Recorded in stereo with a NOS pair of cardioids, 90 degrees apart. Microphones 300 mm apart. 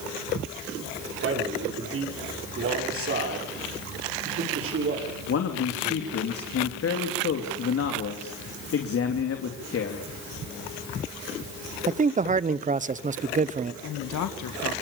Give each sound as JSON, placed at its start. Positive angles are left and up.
{"t": 1.2, "sound": "a man speaking", "azimuth_deg": -45, "distance_m": 6.0}
{"t": 5.3, "sound": "a man speaking", "azimuth_deg": 50, "distance_m": 3.0}
{"t": 11.9, "sound": "a man speaking", "azimuth_deg": -25, "distance_m": 1.0}
{"t": 13.8, "sound": "a woman speaking", "azimuth_deg": 70, "distance_m": 2.0}